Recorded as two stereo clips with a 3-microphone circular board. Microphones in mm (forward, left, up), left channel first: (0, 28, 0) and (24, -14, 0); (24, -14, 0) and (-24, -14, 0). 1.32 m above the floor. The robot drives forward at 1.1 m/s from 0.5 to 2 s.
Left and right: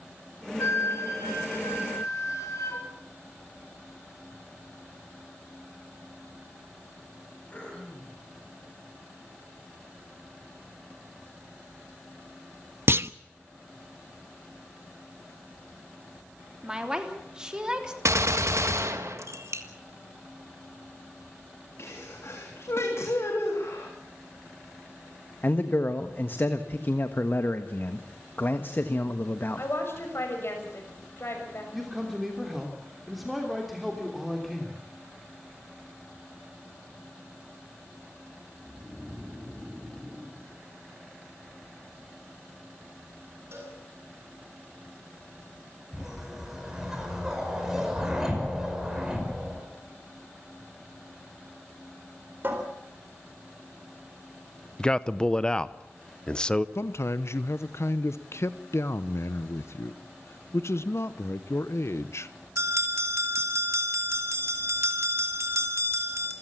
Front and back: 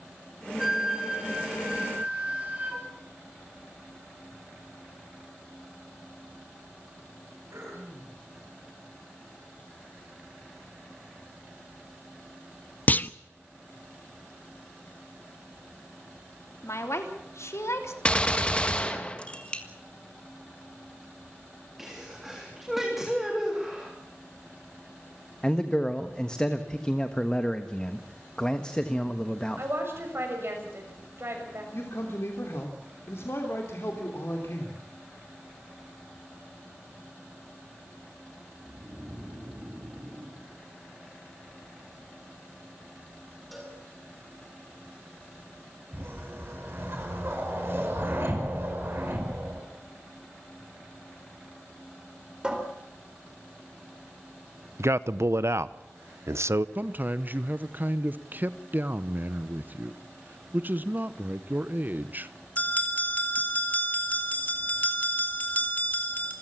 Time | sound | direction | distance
0.6 | a flute | 95° left | 3.5 m
7.5 | throat clearing | straight behind | 8 m
12.9 | a clunk | 45° right | 0.6 m
16.6 | a woman speaking | 10° left | 3 m
18.1 | a gunshot | 65° right | 1.7 m
21.8 | a sneeze | 95° left | 3 m
25.4 | a man speaking | 75° left | 1.3 m
29.6 | a woman speaking | 150° left | 6.5 m
31.7 | a man speaking | 25° left | 3 m
38.6 | snoring | 140° right | 8.5 m
43.5 | a cowbell | 90° right | 7.5 m
45.9 | a whoosh | 140° right | 5 m
52.4 | a cupboard door | 110° right | 4 m
54.8 | a man speaking | 170° right | 0.8 m
56.8 | a man speaking | 135° left | 0.8 m
62.6 | a bell | 55° right | 3 m